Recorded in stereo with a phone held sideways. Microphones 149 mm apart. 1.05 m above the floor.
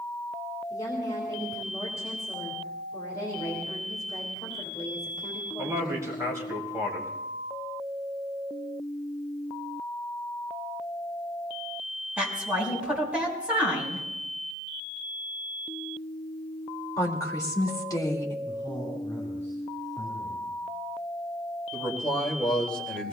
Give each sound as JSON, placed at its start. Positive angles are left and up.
{"t": 0.7, "sound": "a woman speaking", "side_deg": 25, "distance_m": 3.5}
{"t": 5.6, "sound": "a man speaking", "side_deg": -20, "distance_m": 4.5}
{"t": 12.2, "sound": "a woman speaking", "side_deg": -10, "distance_m": 4.5}
{"t": 17.0, "sound": "a woman speaking", "side_deg": 25, "distance_m": 2.0}
{"t": 18.4, "sound": "a man speaking", "side_deg": 20, "distance_m": 8.0}
{"t": 21.7, "sound": "a man speaking", "side_deg": 5, "distance_m": 3.5}